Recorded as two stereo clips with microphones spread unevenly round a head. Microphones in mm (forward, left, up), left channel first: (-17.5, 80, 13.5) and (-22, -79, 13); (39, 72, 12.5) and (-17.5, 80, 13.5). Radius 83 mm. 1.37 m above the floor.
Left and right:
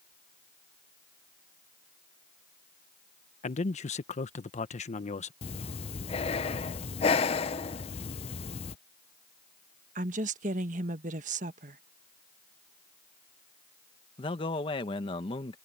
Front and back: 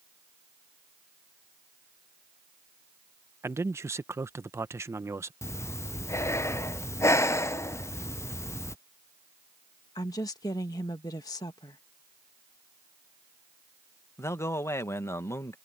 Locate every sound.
3.4 s a man speaking: 135° left
5.4 s breathing: 30° left
9.9 s a woman speaking: 45° right
14.2 s a man speaking: 25° left